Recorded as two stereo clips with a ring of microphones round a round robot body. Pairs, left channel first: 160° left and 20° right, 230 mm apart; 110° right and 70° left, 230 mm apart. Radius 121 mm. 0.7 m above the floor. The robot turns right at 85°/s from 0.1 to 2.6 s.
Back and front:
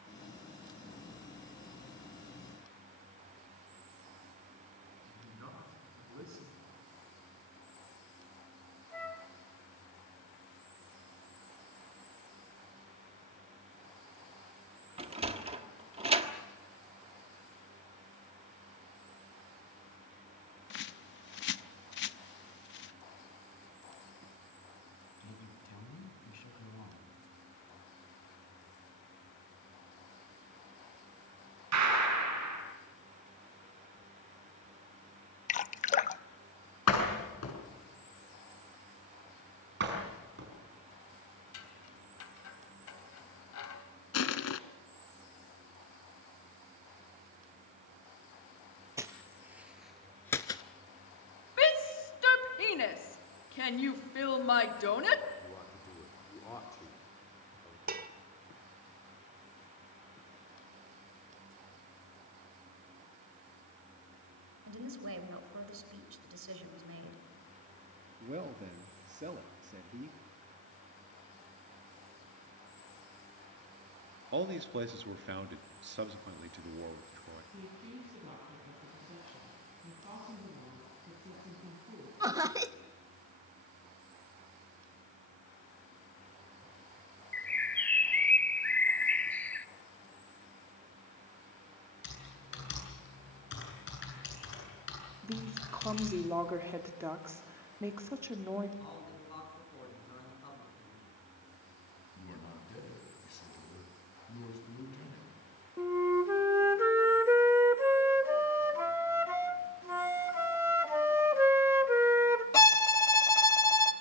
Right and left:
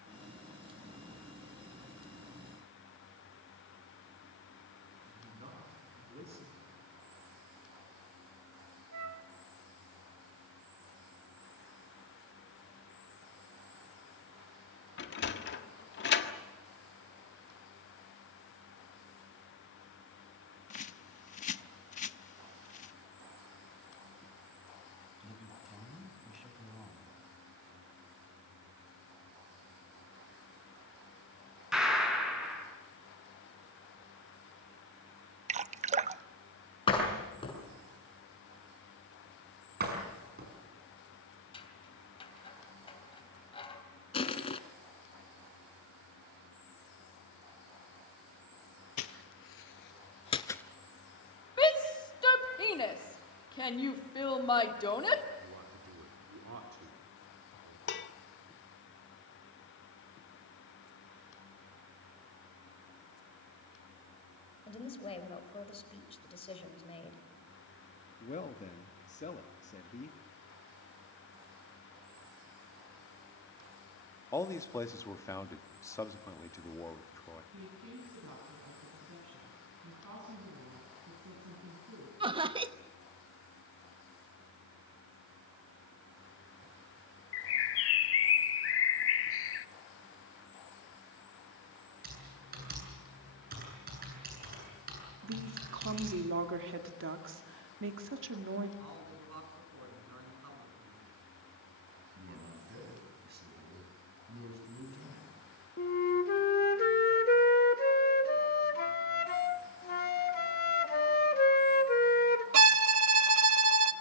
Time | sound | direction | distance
5.0 | a man speaking | 5° left | 10 m
8.9 | a flute | 70° left | 2.5 m
15.0 | a sliding door | 85° right | 1.5 m
20.7 | a bird | 165° right | 0.7 m
25.2 | a man speaking | 155° left | 4.5 m
31.7 | a gunshot | 20° right | 7.5 m
35.5 | dripping | 115° left | 0.5 m
36.9 | a door slam | straight behind | 7 m
39.8 | a door slam | 20° left | 5.5 m
41.5 | scissors | straight behind | 3 m
44.1 | crushing | 175° right | 1.2 m
49.0 | footsteps | 100° right | 1.3 m
51.6 | a shout | straight behind | 2 m
55.4 | a man speaking | 80° left | 2.5 m
57.9 | dishes clattering | 75° right | 1.0 m
64.7 | a woman speaking | 45° right | 4 m
68.2 | a man speaking | 65° right | 1.2 m
74.3 | a man speaking | 40° right | 1.4 m
77.5 | a woman speaking | 45° left | 6.5 m
82.2 | laughter | 35° left | 1.1 m
87.3 | a bird | 120° right | 0.7 m
92.0 | typing on a keyboard | 115° left | 9 m
95.2 | a woman speaking | 55° left | 2 m
98.8 | a man speaking | 90° left | 7.5 m
102.2 | a man speaking | 115° left | 5.5 m
105.8 | a flute | 100° right | 1.4 m
112.5 | a violin | 85° left | 0.7 m